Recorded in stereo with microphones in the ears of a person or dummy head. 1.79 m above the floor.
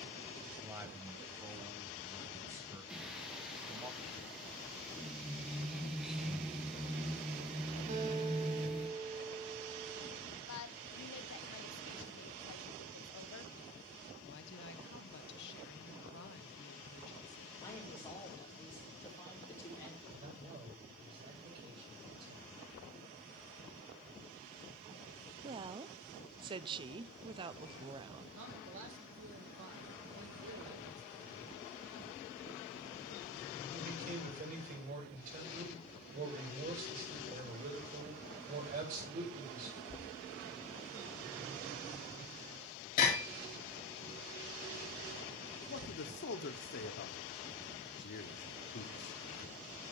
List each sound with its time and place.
0.6 s a man speaking: 15° right (ahead or behind), 1.2 m
2.9 s singing: 5° right (ahead or behind), 1.9 m
7.9 s a guitar: 45° right (ahead or behind), 6 m
10.5 s a woman speaking: 85° left, 0.5 m
14.2 s a woman speaking: 65° left (ahead or behind), 1.1 m
17.6 s a woman speaking: 15° left (ahead or behind), 4.5 m
20.1 s a man speaking: 40° right (ahead or behind), 5.5 m
25.4 s a woman speaking: 25° right (ahead or behind), 0.6 m
28.4 s a man speaking: 70° right (ahead or behind), 2 m
33.7 s a man speaking: 45° right (ahead or behind), 6 m
39.9 s knocking: 50° left (ahead or behind), 3.5 m
45.7 s a man speaking: 60° left (ahead or behind), 1.3 m